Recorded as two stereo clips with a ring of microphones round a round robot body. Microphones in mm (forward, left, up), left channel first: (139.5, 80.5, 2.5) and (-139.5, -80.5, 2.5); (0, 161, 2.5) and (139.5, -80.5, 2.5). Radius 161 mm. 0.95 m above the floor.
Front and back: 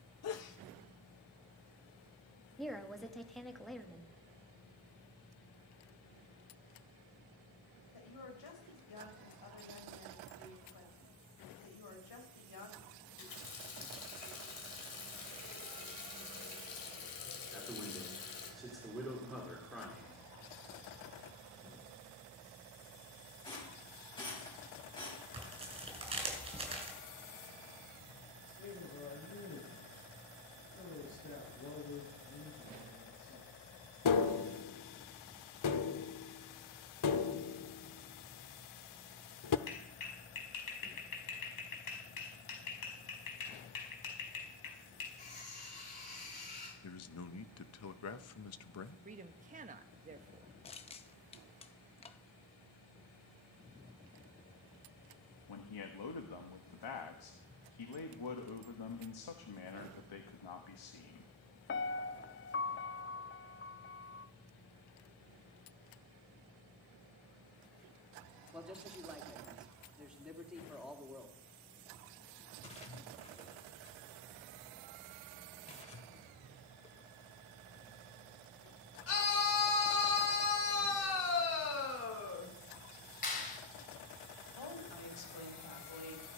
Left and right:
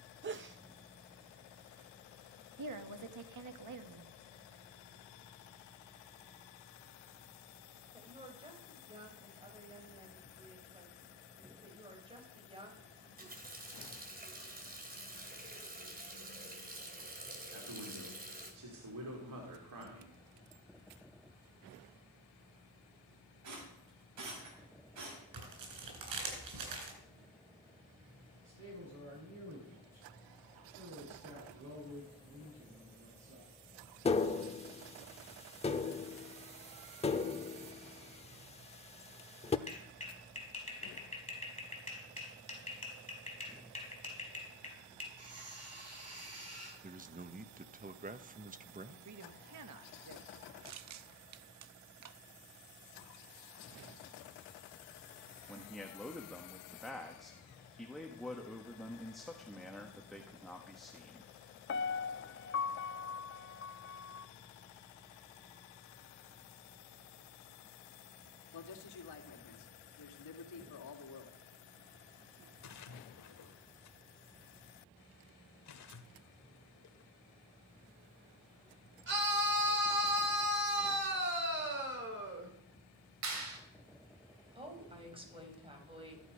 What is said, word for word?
Hero was a Titanic Larry. That you are just as young as other young men to be in place. That you are just as young to be At the window sits the widowed mother crying. Staples are new. Still staff welded into There is no need to telegraph from Mister Brent. Rito cannot do. When he had loaded them with the bags, he laid wood over them in such a manner that they could not be seen. Well, just as you like it. There's liberty for all the world.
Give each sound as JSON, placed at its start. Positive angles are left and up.
{"t": 0.2, "sound": "a sneeze", "azimuth_deg": -10, "distance_m": 0.6}
{"t": 2.6, "sound": "a woman speaking", "azimuth_deg": -60, "distance_m": 1.3}
{"t": 7.9, "sound": "a woman speaking", "azimuth_deg": 10, "distance_m": 5.0}
{"t": 13.0, "sound": "a running tap", "azimuth_deg": -5, "distance_m": 3.5}
{"t": 17.5, "sound": "a man speaking", "azimuth_deg": -60, "distance_m": 3.0}
{"t": 23.4, "sound": "a rattle", "azimuth_deg": -45, "distance_m": 7.5}
{"t": 25.3, "sound": "tearing paper", "azimuth_deg": -80, "distance_m": 4.0}
{"t": 28.4, "sound": "a man speaking", "azimuth_deg": -25, "distance_m": 9.5}
{"t": 34.0, "sound": "tapping", "azimuth_deg": 55, "distance_m": 1.0}
{"t": 39.7, "sound": "a clap", "azimuth_deg": 55, "distance_m": 5.0}
{"t": 45.2, "sound": "cutlery clinking", "azimuth_deg": -30, "distance_m": 9.5}
{"t": 46.8, "sound": "a man speaking", "azimuth_deg": -5, "distance_m": 1.0}
{"t": 49.0, "sound": "a man speaking", "azimuth_deg": -85, "distance_m": 1.0}
{"t": 50.6, "sound": "crushing", "azimuth_deg": -40, "distance_m": 0.7}
{"t": 55.5, "sound": "a man speaking", "azimuth_deg": 30, "distance_m": 1.5}
{"t": 61.7, "sound": "a piano", "azimuth_deg": 80, "distance_m": 0.6}
{"t": 68.5, "sound": "a man speaking", "azimuth_deg": 125, "distance_m": 2.5}
{"t": 72.6, "sound": "a splash", "azimuth_deg": 100, "distance_m": 1.5}
{"t": 79.1, "sound": "a scream", "azimuth_deg": -15, "distance_m": 4.5}
{"t": 83.2, "sound": "a clap", "azimuth_deg": -35, "distance_m": 3.5}
{"t": 84.5, "sound": "a woman speaking", "azimuth_deg": 10, "distance_m": 5.0}